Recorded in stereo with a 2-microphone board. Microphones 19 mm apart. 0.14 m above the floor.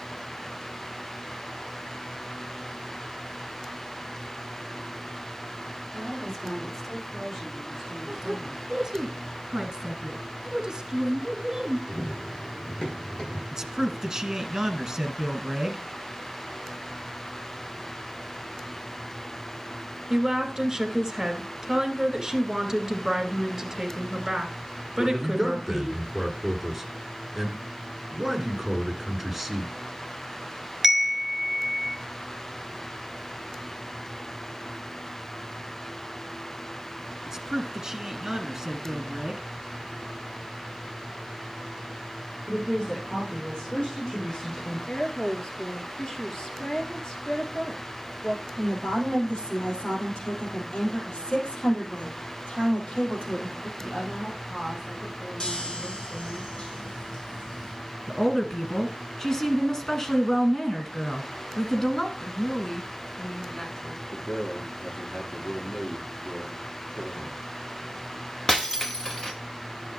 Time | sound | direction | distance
5.9 | a woman speaking | 15° left (ahead or behind) | 5 m
8.1 | a woman speaking | 35° right (ahead or behind) | 1.5 m
11.9 | running footsteps | 50° left (ahead or behind) | 3.5 m
13.5 | a man speaking | 30° right (ahead or behind) | 1.4 m
20.1 | a woman speaking | 10° right (ahead or behind) | 1.7 m
25.0 | a man speaking | centre (ahead or behind) | 1.9 m
30.8 | a chime | 15° right (ahead or behind) | 1.1 m
37.3 | a man speaking | 30° right (ahead or behind) | 1.7 m
42.5 | a woman speaking | 35° left (ahead or behind) | 5 m
44.9 | a woman speaking | 50° left (ahead or behind) | 3 m
48.6 | a woman speaking | 70° left (ahead or behind) | 4 m
53.8 | a woman speaking | 30° left (ahead or behind) | 7.5 m
55.4 | a chime | 40° left (ahead or behind) | 3.5 m
58.1 | a woman speaking | 25° left (ahead or behind) | 1.2 m
62.2 | a woman speaking | 30° left (ahead or behind) | 1.4 m
64.1 | a man speaking | 70° left (ahead or behind) | 3.5 m
68.5 | breaking glass | 25° left (ahead or behind) | 1.5 m